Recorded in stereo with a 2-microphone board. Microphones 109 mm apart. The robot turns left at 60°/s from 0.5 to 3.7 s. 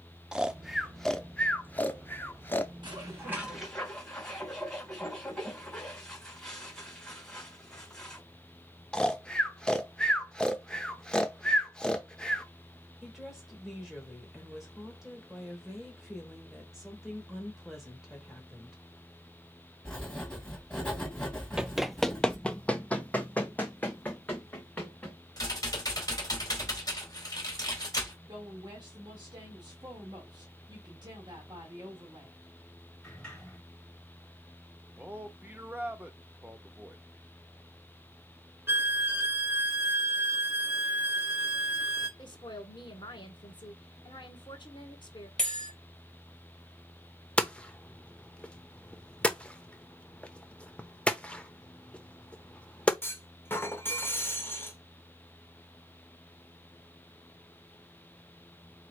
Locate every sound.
0.3 s snoring: 5° right (ahead or behind), 0.5 m; by 2.7 s 15° left (ahead or behind), 0.5 m
2.8 s dishes clattering: 45° right (ahead or behind), 3 m; by 8.2 s 5° left (ahead or behind), 3 m
8.9 s snoring: 10° left (ahead or behind), 0.7 m
13.0 s a woman speaking: 5° right (ahead or behind), 2.5 m
19.9 s writing: 10° left (ahead or behind), 2.5 m
21.6 s running footsteps: 5° right (ahead or behind), 0.5 m; by 25.1 s 15° left (ahead or behind), 2.5 m
25.4 s typing on a keyboard: 35° left (ahead or behind), 2 m
28.2 s a woman speaking: 40° right (ahead or behind), 1.7 m
33.0 s a sliding door: 10° left (ahead or behind), 3 m
35.0 s a man speaking: 15° right (ahead or behind), 0.8 m
38.7 s a violin: 20° right (ahead or behind), 1.7 m
42.2 s a woman speaking: 45° left (ahead or behind), 1.4 m
45.4 s a bell: 5° left (ahead or behind), 1.8 m
47.4 s hammering: 10° left (ahead or behind), 0.8 m
53.0 s a clunk: 20° left (ahead or behind), 1.2 m